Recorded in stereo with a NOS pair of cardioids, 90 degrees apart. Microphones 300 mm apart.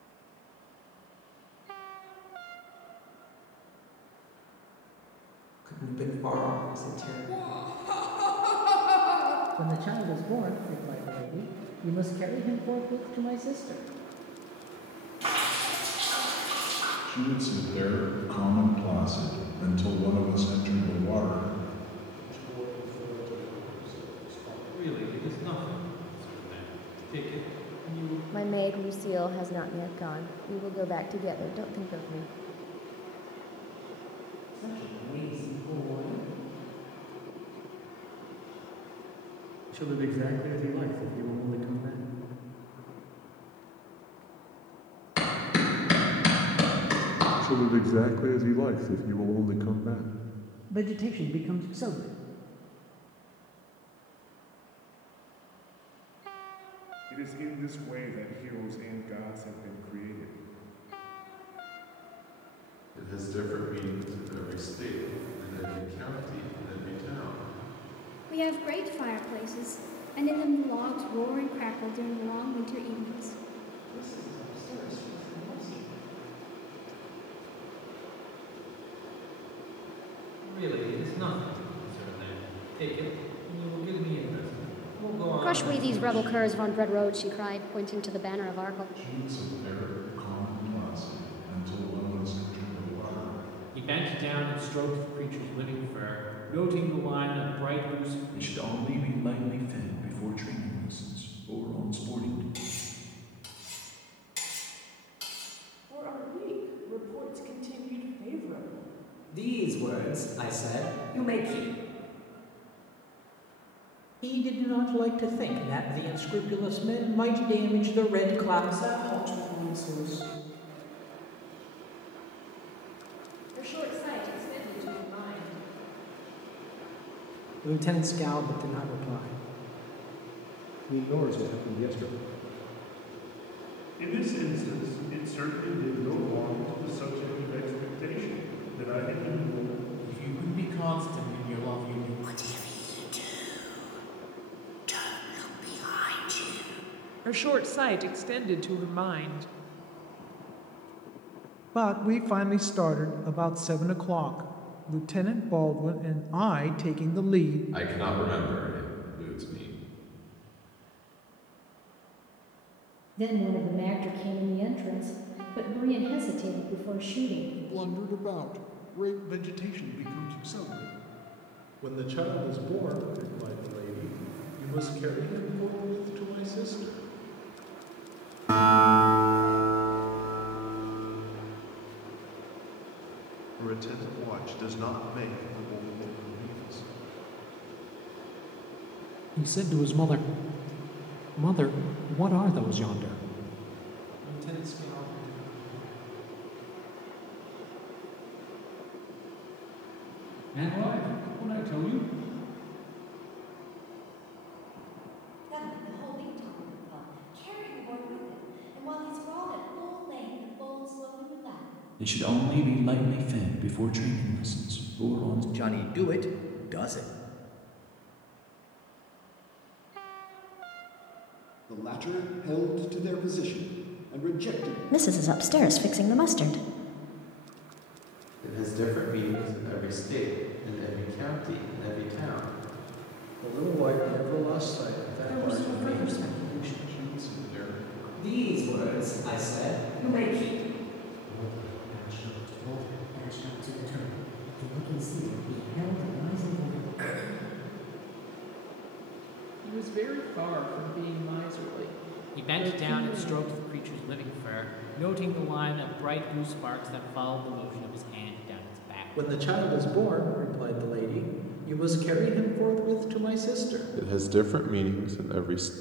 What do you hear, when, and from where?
5.7 s a woman speaking: 55° left, 3.5 m
7.3 s laughter: 35° left, 1.0 m
9.6 s a man speaking: 40° right, 0.9 m
15.2 s dripping: 20° right, 1.8 m
17.1 s a man speaking: 25° left, 4.5 m
22.2 s a man speaking: 30° right, 3.5 m
24.7 s a man speaking: 50° left, 2.5 m
28.3 s a woman speaking: 10° left, 0.5 m
34.5 s a woman speaking: 60° left, 1.8 m
39.7 s a man speaking: 40° right, 2 m
45.2 s a clap: 45° left, 3.5 m
47.4 s a man speaking: 10° left, 0.9 m
50.7 s a man speaking: 10° right, 0.6 m
57.1 s a man speaking: 35° right, 1.5 m
63.0 s a man speaking: 65° left, 4.5 m
68.3 s a woman speaking: 25° left, 1.0 m
73.9 s a woman speaking: 15° left, 4.5 m
80.4 s a man speaking: 65° right, 4 m
85.4 s a woman speaking: straight ahead, 0.6 m
89.0 s a man speaking: 70° right, 2.5 m
93.7 s a man speaking: 70° right, 1.2 m
98.3 s a man speaking: 5° left, 3.5 m
102.5 s cutlery clinking: 40° left, 3.5 m
105.9 s a woman speaking: 20° right, 3 m
109.3 s a man speaking: 55° left, 2.5 m
114.2 s a man speaking: 10° left, 1.8 m
118.7 s a woman speaking: 55° left, 3.5 m
123.5 s a woman speaking: 35° left, 2.5 m
127.6 s a man speaking: 10° left, 1.2 m
130.9 s a man speaking: 45° left, 0.8 m
134.0 s a man speaking: 65° left, 3 m
140.0 s a woman speaking: 25° left, 4 m
142.2 s whispering: 35° left, 1.4 m
147.2 s a woman speaking: 55° right, 0.6 m
151.8 s a woman speaking: 5° right, 0.6 m
157.7 s a man speaking: straight ahead, 3.5 m
163.2 s a woman speaking: 25° right, 1.3 m
167.6 s a woman speaking: 20° left, 0.6 m
169.2 s a man speaking: 70° left, 1.1 m
171.8 s a man speaking: 55° right, 1.9 m
178.5 s a guitar: 10° right, 2 m
183.6 s a man speaking: 55° left, 1.4 m
189.4 s a man speaking: 5° left, 0.8 m
194.2 s a man speaking: 60° right, 2.5 m
200.5 s a man speaking: 20° left, 1.8 m
205.5 s a woman speaking: 20° right, 3 m
212.0 s a man speaking: 20° right, 1.9 m
215.5 s a man speaking: 35° left, 1.0 m
221.7 s a man speaking: 25° left, 1.9 m
224.9 s a woman speaking: 55° left, 0.7 m
228.4 s a man speaking: 65° left, 2.5 m
233.4 s a man speaking: 65° right, 1.8 m
235.3 s a woman speaking: 35° left, 4 m
236.9 s a man speaking: 50° left, 3.5 m
238.2 s a man speaking: 65° left, 4.5 m
241.3 s a man speaking: 50° left, 1.8 m
242.6 s a man speaking: 45° left, 2.5 m
247.0 s throat clearing: 70° right, 2.5 m
249.6 s a woman speaking: 30° right, 0.9 m
252.3 s a man speaking: 65° left, 0.9 m
259.2 s a man speaking: 50° right, 1.6 m
264.0 s a man speaking: 20° right, 0.6 m